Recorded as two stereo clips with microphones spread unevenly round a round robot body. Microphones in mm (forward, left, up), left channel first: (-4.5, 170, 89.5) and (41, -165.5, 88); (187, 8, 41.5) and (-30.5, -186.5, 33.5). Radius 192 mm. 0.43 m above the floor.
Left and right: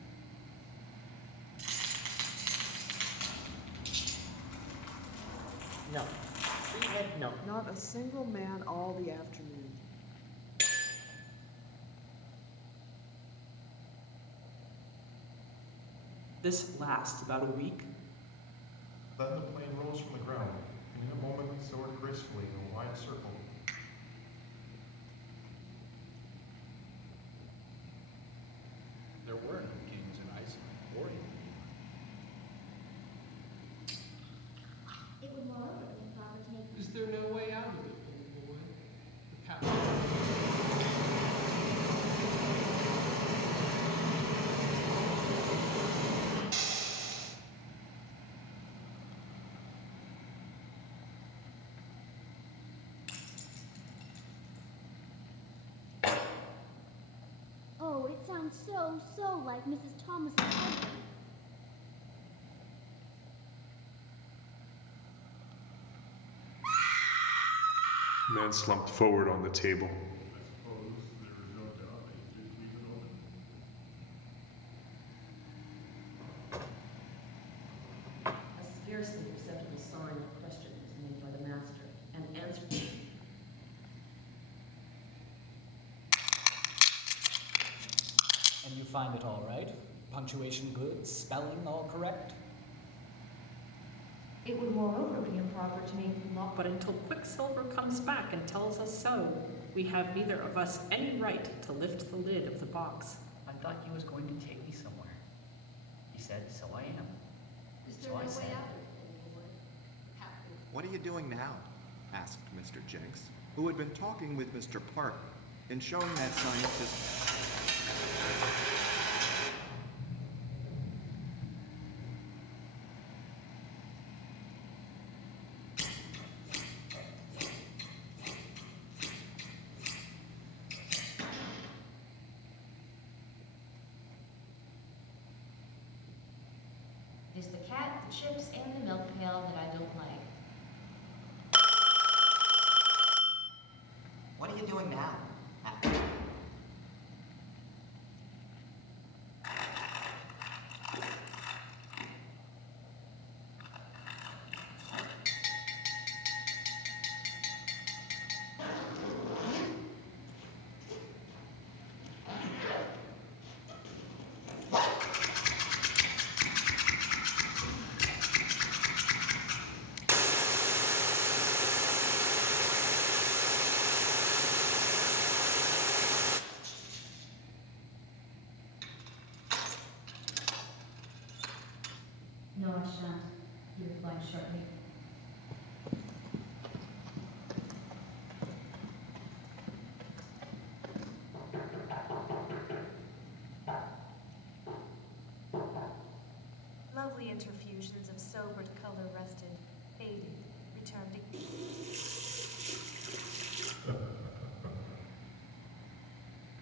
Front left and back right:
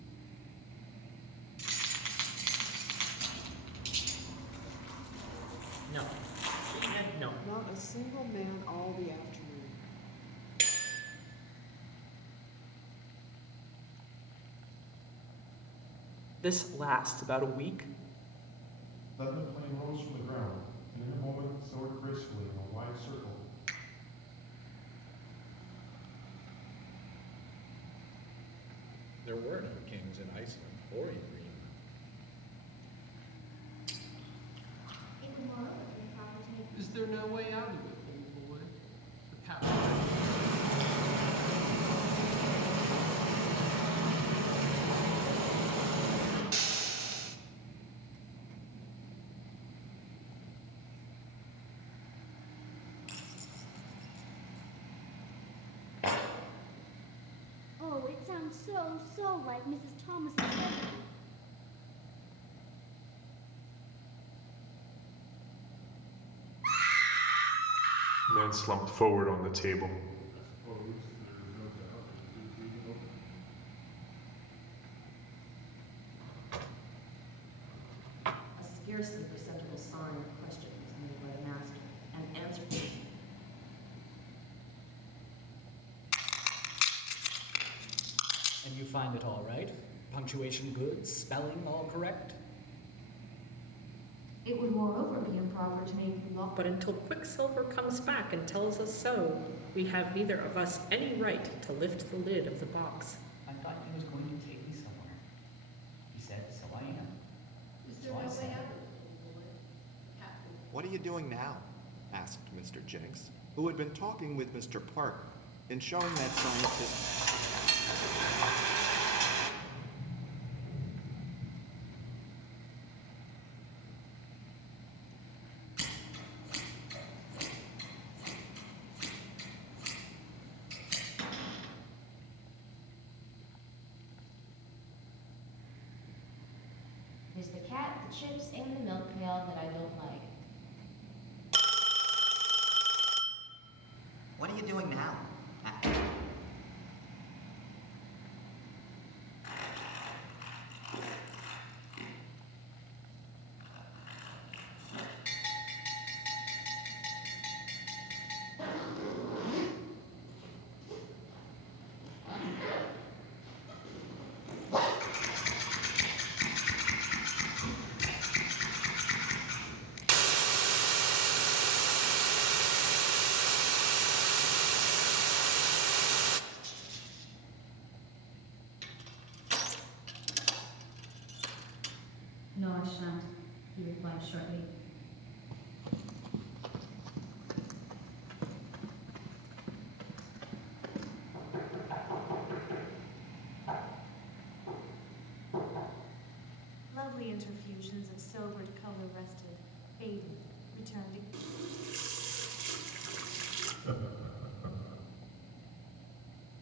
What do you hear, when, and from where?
1.6 s keys jangling: 105° right, 3 m; by 4.2 s 165° right, 4 m
3.2 s crumpling: 140° left, 7 m
5.9 s a man speaking: 160° right, 1.9 m
7.4 s a woman speaking: 25° left, 1.0 m
10.6 s a bell: 145° right, 8.5 m
16.4 s a woman speaking: 55° right, 1.6 m
19.2 s a man speaking: 115° left, 2.5 m
23.7 s a finger snap: 90° right, 2.5 m
29.2 s a man speaking: 85° right, 1.9 m
33.9 s chewing: 135° right, 5 m
35.2 s a woman speaking: 155° right, 4.5 m
36.7 s a woman speaking: 115° right, 3.5 m
39.6 s boiling: 145° right, 5.5 m
46.5 s frying: 110° right, 2 m
53.1 s keys jangling: 115° left, 5.5 m
57.8 s a woman speaking: 135° right, 0.8 m
60.4 s a cupboard door: 125° left, 1.8 m
66.6 s a scream: 90° right, 2 m
68.3 s a man speaking: 130° left, 1.1 m
70.3 s a man speaking: 140° left, 7 m
76.2 s a drawer: 165° right, 0.7 m
78.6 s a woman speaking: 150° right, 5 m
82.7 s a clunk: 175° left, 8 m
86.1 s a crack: 90° left, 1.2 m
88.6 s a man speaking: 15° right, 1.5 m
94.5 s a woman speaking: 170° right, 4 m
96.6 s a woman speaking: 100° right, 1.9 m
103.5 s a man speaking: 110° left, 2.5 m
107.8 s a woman speaking: 130° left, 5 m
110.7 s a man speaking: 105° right, 0.9 m
116.0 s frying: 125° right, 1.8 m
119.6 s a sliding door: 105° left, 3.5 m
125.8 s scissors: 170° left, 4.5 m
131.2 s a cupboard door: 150° right, 4 m
137.3 s a woman speaking: 145° left, 3 m
141.5 s a phone ringing: 160° right, 0.5 m
144.4 s a man speaking: 110° right, 3 m
145.8 s a gunshot: straight behind, 6.5 m
149.4 s crumpling: 115° left, 3 m
155.2 s a bell: 125° left, 3.5 m
158.6 s a zipper: 130° left, 4 m
165.0 s scissors: 105° left, 3 m
170.1 s a hiss: 165° right, 0.7 m
176.5 s a rattle: 155° right, 6 m
178.8 s crushing: 70° right, 2 m
182.6 s a woman speaking: 110° right, 3.5 m
185.5 s running footsteps: straight behind, 0.9 m; by 191.1 s 95° right, 4 m
191.3 s knocking: 165° left, 8.5 m
196.9 s a woman speaking: 75° left, 1.8 m
201.3 s a running tap: 150° right, 1.1 m
203.8 s laughter: 130° right, 2.5 m